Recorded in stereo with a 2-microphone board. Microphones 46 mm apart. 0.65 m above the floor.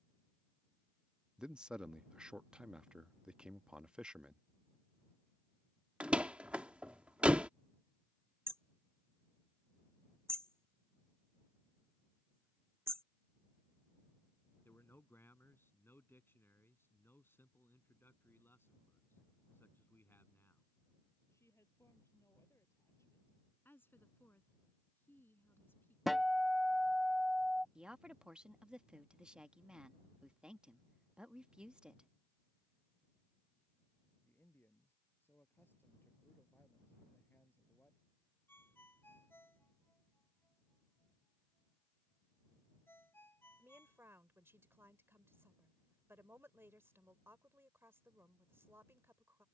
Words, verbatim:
Then suddenly, a short time after, they came upon a fisherman. There were no grammars, no dictionaries, no simple introductory lesson books, such as we have now. She has formed no other attachment. As for the fourth, he held his peak. He offered a portion of the food to the Shaggy Man, who thanked him, but refused it. The Indian, so accustomed to brutal violence in the hands of the white, Mian frowned when she declined to come to supper, but a moment later stumbled awkwardly across the room with a slopping cup of coffee.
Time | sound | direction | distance
1.4 | a man speaking | 20° right (ahead or behind) | ?
6.0 | a door slam | 25° right (ahead or behind) | ?
8.5 | hammering | 60° right (ahead or behind) | ?
14.7 | a man speaking | 50° left (ahead or behind) | ?
21.3 | a woman speaking | 80° left | ?
23.6 | a woman speaking | 45° left (ahead or behind) | ?
26.1 | a guitar | 5° right (ahead or behind) | ?
27.8 | a woman speaking | 20° right (ahead or behind) | ?
34.2 | a man speaking | 45° left (ahead or behind) | ?
38.5 | a ringtone | 50° left (ahead or behind) | ?
43.6 | a woman speaking | 55° right (ahead or behind) | ?